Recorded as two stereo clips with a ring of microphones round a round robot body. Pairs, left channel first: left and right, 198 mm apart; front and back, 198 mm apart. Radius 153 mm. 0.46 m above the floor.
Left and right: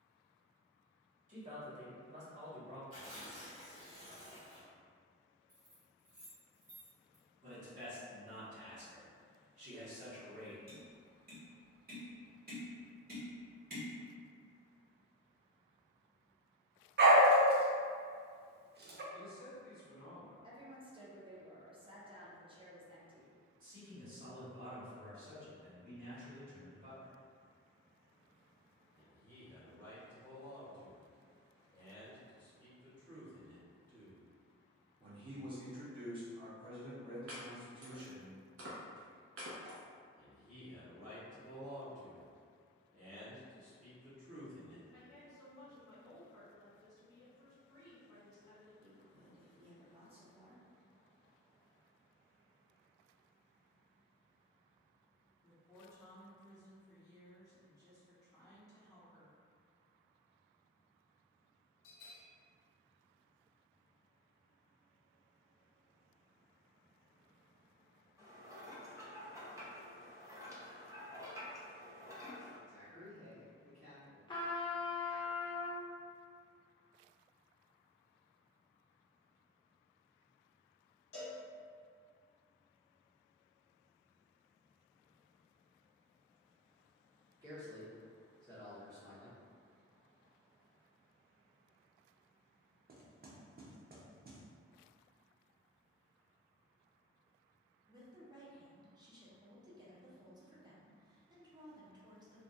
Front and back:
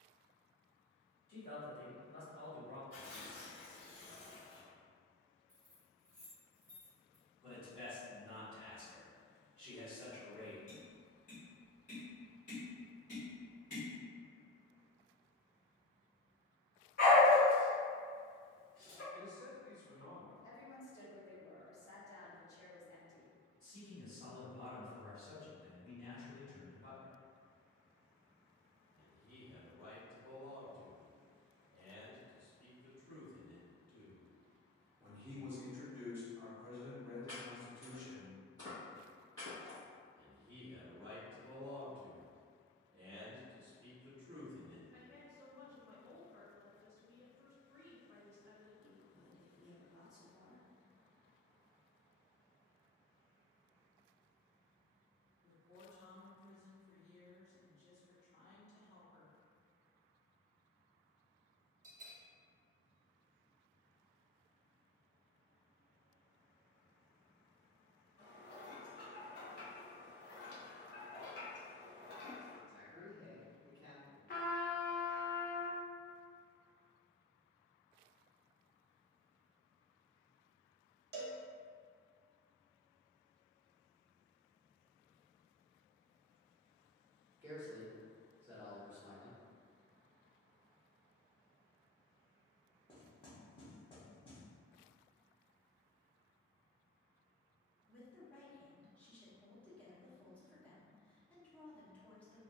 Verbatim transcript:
G delta T must all be wrong when it's best not to ask her. She has such a range. Everyone stood where they were or sat down if the chair was empty. Seeking a solid bottom for our subject, then, we naturally turned to Butler. And he had a right to belong to it, and to speak the truth in it, too. When he was introduced, our president read the Constitution. And he had a right to belong to it, and to speak the truth in it. I had so much of my own heart like this to be at first grieved by this evident movement. He never got so far. With poor Tom in prison for years and just for trying to help her. Zachary Hay, the captain. Scarcely, said Oliver, smiling. With the right hand, she should hold together the folds of her gown and draw them towards the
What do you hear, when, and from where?
1.3 s a man speaking: 50° right, 1.5 m
2.9 s tearing paper: 50° right, 1.6 m
5.5 s keys jangling: 135° right, 1.2 m
7.4 s a man speaking: 105° right, 1.1 m
10.7 s tapping: 50° right, 1.1 m
17.0 s a dog barking: 50° right, 0.5 m
19.1 s a man speaking: 65° right, 1.9 m
20.4 s a woman speaking: 55° right, 0.8 m
23.6 s a man speaking: 60° right, 1.7 m
28.9 s a man speaking: 10° left, 1.9 m
35.0 s a man speaking: 115° right, 0.8 m
37.3 s chopping: 75° right, 0.9 m
40.2 s a man speaking: 125° right, 0.9 m
44.9 s a woman speaking: 130° left, 1.2 m
48.8 s a woman speaking: 95° right, 0.9 m
55.4 s a woman speaking: 30° left, 1.0 m
61.8 s a bell: 125° left, 0.5 m
68.2 s dishes clattering: 15° right, 0.8 m
72.7 s a man speaking: 120° right, 0.9 m
74.3 s a trumpet: 30° left, 0.8 m
81.1 s a cowbell: 145° left, 0.5 m
87.4 s a man speaking: 120° right, 1.0 m
92.9 s knocking: 60° right, 0.6 m
97.9 s a woman speaking: 70° right, 0.7 m